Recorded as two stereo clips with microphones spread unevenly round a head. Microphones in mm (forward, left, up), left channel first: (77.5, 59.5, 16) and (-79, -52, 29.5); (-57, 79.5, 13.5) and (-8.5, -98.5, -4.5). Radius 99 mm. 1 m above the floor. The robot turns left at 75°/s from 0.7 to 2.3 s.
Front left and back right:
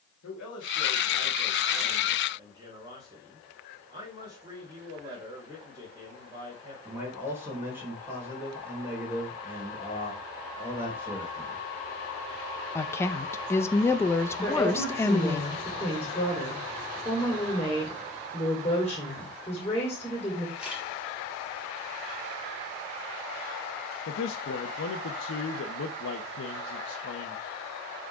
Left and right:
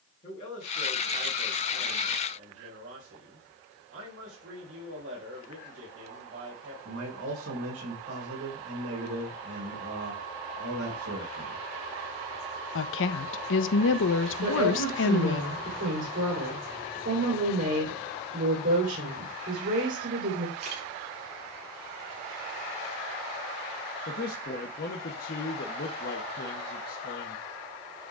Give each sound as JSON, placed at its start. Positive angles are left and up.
{"t": 0.2, "sound": "a man speaking", "azimuth_deg": 45, "distance_m": 4.5}
{"t": 6.8, "sound": "a man speaking", "azimuth_deg": -65, "distance_m": 4.0}
{"t": 12.8, "sound": "a woman speaking", "azimuth_deg": 110, "distance_m": 0.7}
{"t": 14.4, "sound": "a woman speaking", "azimuth_deg": -45, "distance_m": 3.5}
{"t": 20.6, "sound": "a camera shutter", "azimuth_deg": -60, "distance_m": 5.0}
{"t": 24.1, "sound": "a man speaking", "azimuth_deg": 55, "distance_m": 0.9}